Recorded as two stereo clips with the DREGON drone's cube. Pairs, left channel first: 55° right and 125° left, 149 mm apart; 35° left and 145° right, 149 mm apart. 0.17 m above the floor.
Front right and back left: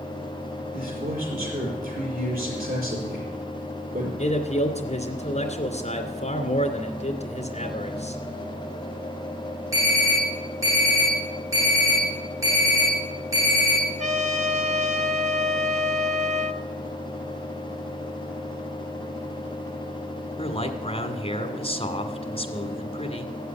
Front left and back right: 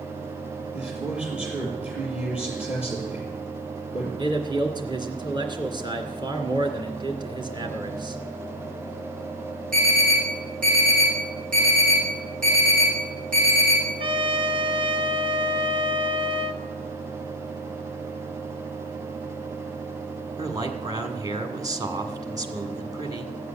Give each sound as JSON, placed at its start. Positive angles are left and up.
{"t": 0.7, "sound": "a man speaking", "azimuth_deg": 140, "distance_m": 5.0}
{"t": 4.2, "sound": "a man speaking", "azimuth_deg": -90, "distance_m": 2.5}
{"t": 9.7, "sound": "an alarm", "azimuth_deg": -165, "distance_m": 9.0}
{"t": 14.0, "sound": "a trumpet", "azimuth_deg": 160, "distance_m": 1.0}
{"t": 20.4, "sound": "a man speaking", "azimuth_deg": -90, "distance_m": 1.7}